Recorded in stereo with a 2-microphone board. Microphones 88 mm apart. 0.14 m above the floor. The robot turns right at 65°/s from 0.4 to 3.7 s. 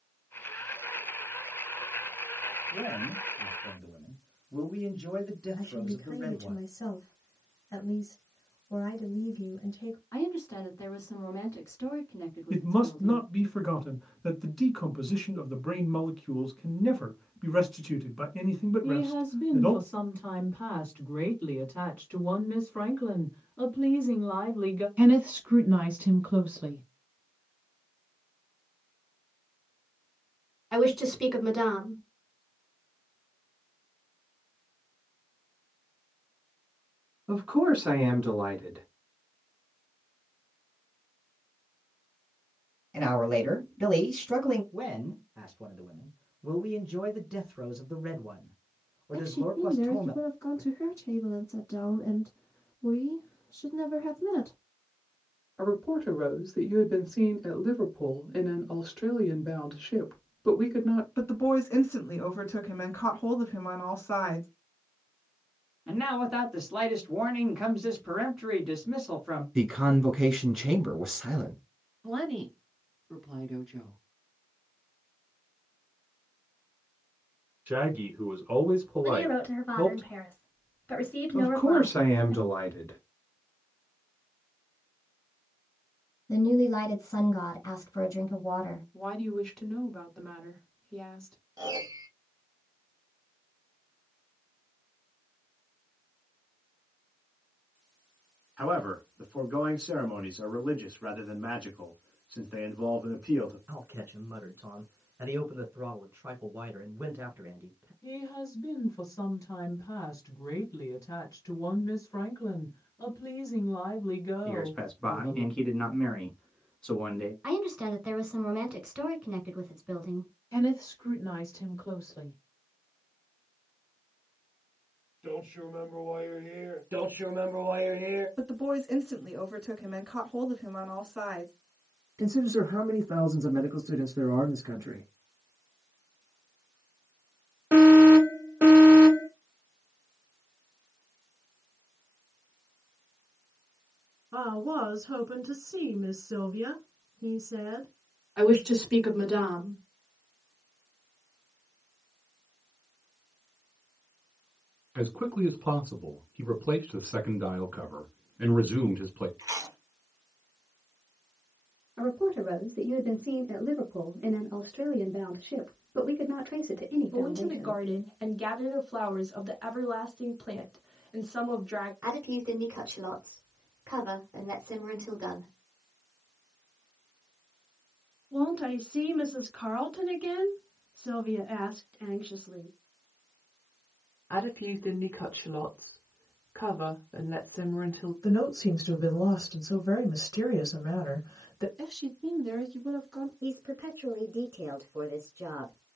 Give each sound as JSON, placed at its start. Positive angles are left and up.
{"t": 2.7, "sound": "a man speaking", "azimuth_deg": 95, "distance_m": 1.8}
{"t": 5.6, "sound": "a woman speaking", "side_deg": 40, "distance_m": 2.0}
{"t": 10.1, "sound": "a woman speaking", "side_deg": 35, "distance_m": 1.6}
{"t": 12.5, "sound": "a man speaking", "side_deg": 5, "distance_m": 1.1}
{"t": 18.8, "sound": "a woman speaking", "side_deg": 20, "distance_m": 1.6}
{"t": 25.0, "sound": "a woman speaking", "side_deg": -20, "distance_m": 1.5}
{"t": 30.7, "sound": "a woman speaking", "side_deg": 0, "distance_m": 1.3}
{"t": 37.3, "sound": "a man speaking", "side_deg": -15, "distance_m": 1.3}
{"t": 42.9, "sound": "a man speaking", "side_deg": 10, "distance_m": 2.0}
{"t": 44.7, "sound": "a man speaking", "side_deg": -10, "distance_m": 1.2}
{"t": 49.1, "sound": "a woman speaking", "side_deg": 30, "distance_m": 1.9}
{"t": 55.6, "sound": "a woman speaking", "side_deg": 5, "distance_m": 2.0}
{"t": 61.2, "sound": "a woman speaking", "side_deg": 30, "distance_m": 1.2}
{"t": 65.9, "sound": "a man speaking", "side_deg": -5, "distance_m": 1.6}
{"t": 69.5, "sound": "a man speaking", "side_deg": 0, "distance_m": 1.6}
{"t": 72.0, "sound": "a woman speaking", "side_deg": 0, "distance_m": 1.6}
{"t": 77.7, "sound": "a man speaking", "side_deg": -20, "distance_m": 1.1}
{"t": 79.0, "sound": "a woman speaking", "side_deg": 20, "distance_m": 2.0}
{"t": 81.3, "sound": "a man speaking", "side_deg": 35, "distance_m": 1.3}
{"t": 86.3, "sound": "a woman speaking", "side_deg": 45, "distance_m": 2.0}
{"t": 88.9, "sound": "a woman speaking", "side_deg": 5, "distance_m": 1.4}
{"t": 91.6, "sound": "a piano", "side_deg": -45, "distance_m": 1.6}
{"t": 98.6, "sound": "a man speaking", "side_deg": -10, "distance_m": 1.3}
{"t": 103.7, "sound": "a man speaking", "side_deg": -25, "distance_m": 1.2}
{"t": 108.0, "sound": "a woman speaking", "side_deg": 45, "distance_m": 2.0}
{"t": 114.5, "sound": "a man speaking", "side_deg": 10, "distance_m": 1.1}
{"t": 117.4, "sound": "a woman speaking", "side_deg": -10, "distance_m": 1.2}
{"t": 120.5, "sound": "a woman speaking", "side_deg": 40, "distance_m": 1.7}
{"t": 125.2, "sound": "a man speaking", "side_deg": -10, "distance_m": 1.6}
{"t": 126.9, "sound": "a man speaking", "side_deg": -25, "distance_m": 1.1}
{"t": 128.4, "sound": "a woman speaking", "side_deg": -10, "distance_m": 1.4}
{"t": 132.2, "sound": "a man speaking", "side_deg": -35, "distance_m": 1.7}
{"t": 137.7, "sound": "an alarm", "side_deg": -15, "distance_m": 1.8}
{"t": 144.3, "sound": "a woman speaking", "side_deg": -35, "distance_m": 1.4}
{"t": 148.4, "sound": "a woman speaking", "side_deg": -10, "distance_m": 1.9}
{"t": 154.9, "sound": "a man speaking", "side_deg": -15, "distance_m": 1.6}
{"t": 159.4, "sound": "chewing", "side_deg": -45, "distance_m": 1.0}
{"t": 162.0, "sound": "a woman speaking", "side_deg": -15, "distance_m": 1.2}
{"t": 167.1, "sound": "a woman speaking", "side_deg": -10, "distance_m": 1.7}
{"t": 172.0, "sound": "a woman speaking", "side_deg": -20, "distance_m": 1.9}
{"t": 178.3, "sound": "a woman speaking", "side_deg": -15, "distance_m": 1.2}
{"t": 184.3, "sound": "a woman speaking", "side_deg": 20, "distance_m": 1.5}
{"t": 188.2, "sound": "a woman speaking", "side_deg": 45, "distance_m": 2.0}
{"t": 191.8, "sound": "a woman speaking", "side_deg": -5, "distance_m": 2.0}
{"t": 193.4, "sound": "a woman speaking", "side_deg": -30, "distance_m": 1.4}